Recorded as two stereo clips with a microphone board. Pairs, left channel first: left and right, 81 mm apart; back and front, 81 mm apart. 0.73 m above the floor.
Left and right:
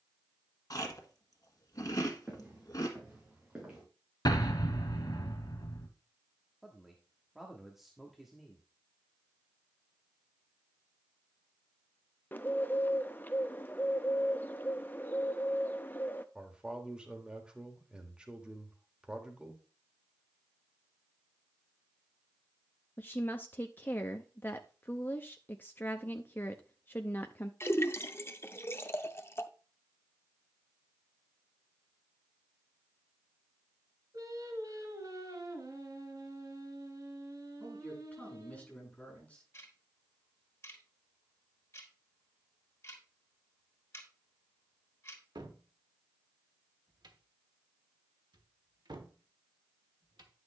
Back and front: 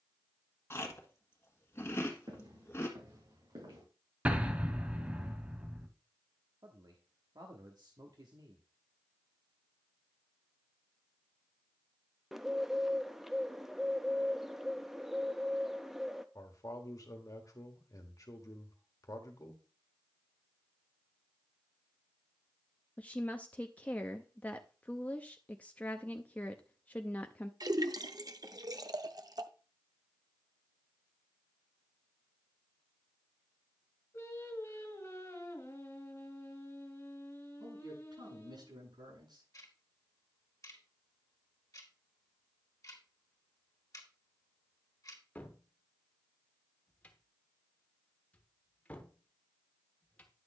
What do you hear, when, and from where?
0.7 s chewing: 125° left, 1.5 m
2.3 s footsteps: 20° right, 3.5 m; by 3.8 s 10° right, 4.5 m
4.2 s an explosion: 70° left, 0.9 m
6.6 s a man speaking: straight ahead, 1.2 m
12.3 s a bird: 80° left, 0.5 m
16.4 s a man speaking: 165° right, 1.6 m
23.0 s a woman speaking: 125° left, 0.5 m
27.6 s a splash: 35° left, 0.6 m
34.1 s singing: 125° right, 2 m
37.6 s a man speaking: 15° left, 7.5 m
39.5 s ticking: 140° left, 1.9 m
45.4 s a cupboard door: 110° right, 1.1 m